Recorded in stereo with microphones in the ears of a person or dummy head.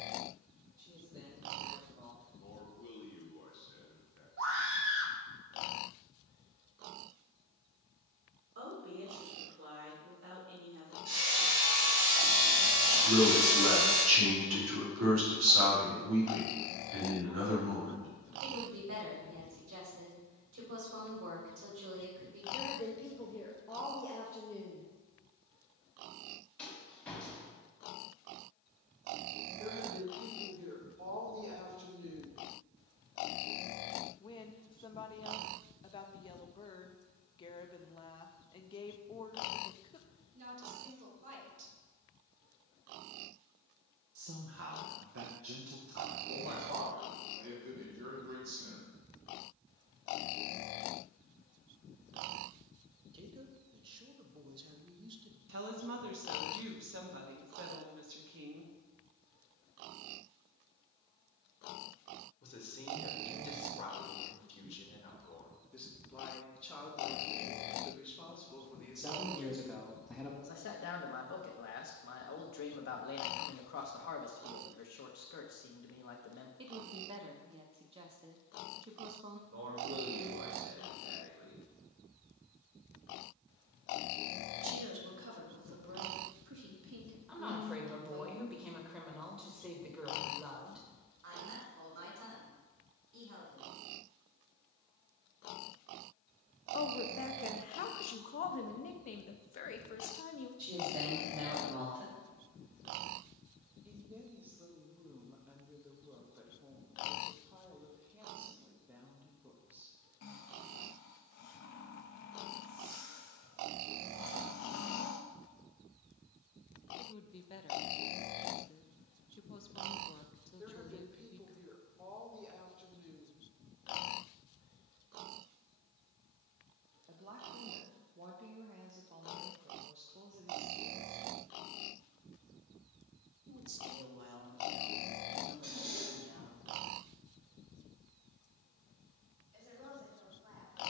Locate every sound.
0.8 s a man speaking: 25° right (ahead or behind), 1.3 m
2.4 s a man speaking: 55° left (ahead or behind), 1.3 m
4.4 s a scream: 75° right (ahead or behind), 1.3 m
8.6 s a woman speaking: 55° right (ahead or behind), 1.6 m
11.1 s hammering: 70° right (ahead or behind), 3.5 m
13.0 s a man speaking: 75° right (ahead or behind), 2.5 m
18.4 s a woman speaking: 85° right, 3.5 m
22.5 s a woman speaking: 20° left (ahead or behind), 0.9 m
26.6 s a rattle: 5° left (ahead or behind), 2.5 m
29.6 s a woman speaking: 70° right (ahead or behind), 1.8 m
34.2 s a woman speaking: 25° left (ahead or behind), 0.6 m
40.3 s a woman speaking: 45° right (ahead or behind), 1.2 m
44.1 s a man speaking: 65° right (ahead or behind), 0.6 m
46.3 s a man speaking: 60° right (ahead or behind), 2.5 m
53.1 s a man speaking: 30° right (ahead or behind), 0.8 m
55.5 s a woman speaking: 60° right (ahead or behind), 0.9 m
62.4 s a man speaking: 35° left (ahead or behind), 1.9 m
65.7 s a man speaking: 5° left (ahead or behind), 1.8 m
69.0 s a man speaking: centre (ahead or behind), 0.7 m
70.4 s a man speaking: 65° left (ahead or behind), 0.9 m
76.6 s a woman speaking: 25° right (ahead or behind), 0.7 m
79.5 s a man speaking: 60° right (ahead or behind), 1.7 m
84.5 s a woman speaking: 80° right, 1.8 m
87.3 s a woman speaking: 5° right (ahead or behind), 1.0 m
91.2 s a woman speaking: 70° right (ahead or behind), 3.5 m
96.7 s a woman speaking: 45° left (ahead or behind), 0.7 m
100.6 s a man speaking: 30° right (ahead or behind), 1.9 m
103.8 s a woman speaking: 10° right (ahead or behind), 1.0 m
110.2 s snoring: 55° left (ahead or behind), 0.6 m
117.0 s a woman speaking: 25° left (ahead or behind), 0.5 m
120.6 s a woman speaking: 10° right (ahead or behind), 1.0 m
127.1 s a woman speaking: 35° right (ahead or behind), 0.6 m
133.5 s a man speaking: 65° right (ahead or behind), 1.3 m
135.5 s a zipper: 30° right (ahead or behind), 2.0 m
139.5 s a woman speaking: 45° right (ahead or behind), 3.5 m